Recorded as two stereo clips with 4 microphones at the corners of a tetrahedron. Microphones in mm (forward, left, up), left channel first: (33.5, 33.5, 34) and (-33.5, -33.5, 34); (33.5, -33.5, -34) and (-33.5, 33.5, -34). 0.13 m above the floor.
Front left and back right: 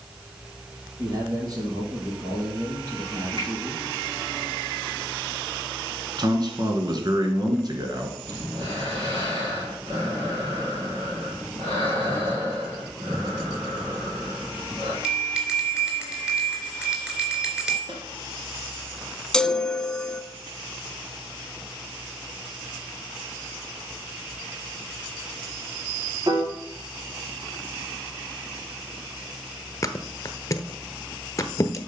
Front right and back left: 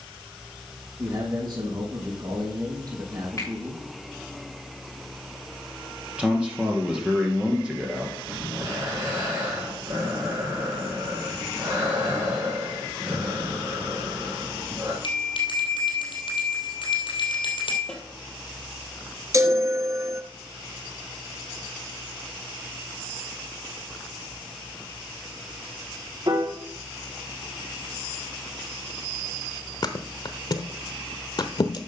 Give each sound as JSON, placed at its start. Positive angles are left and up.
{"t": 1.0, "sound": "a man speaking", "azimuth_deg": 180, "distance_m": 4.5}
{"t": 3.4, "sound": "a finger snap", "azimuth_deg": -100, "distance_m": 6.5}
{"t": 6.2, "sound": "a man speaking", "azimuth_deg": -150, "distance_m": 2.0}
{"t": 8.2, "sound": "breathing", "azimuth_deg": -175, "distance_m": 5.0}
{"t": 15.0, "sound": "a bell", "azimuth_deg": -55, "distance_m": 3.0}
{"t": 17.9, "sound": "a snare drum", "azimuth_deg": -130, "distance_m": 2.0}
{"t": 19.3, "sound": "a chime", "azimuth_deg": 125, "distance_m": 0.9}
{"t": 26.3, "sound": "a piano", "azimuth_deg": 175, "distance_m": 2.0}
{"t": 29.8, "sound": "a thud", "azimuth_deg": -10, "distance_m": 0.9}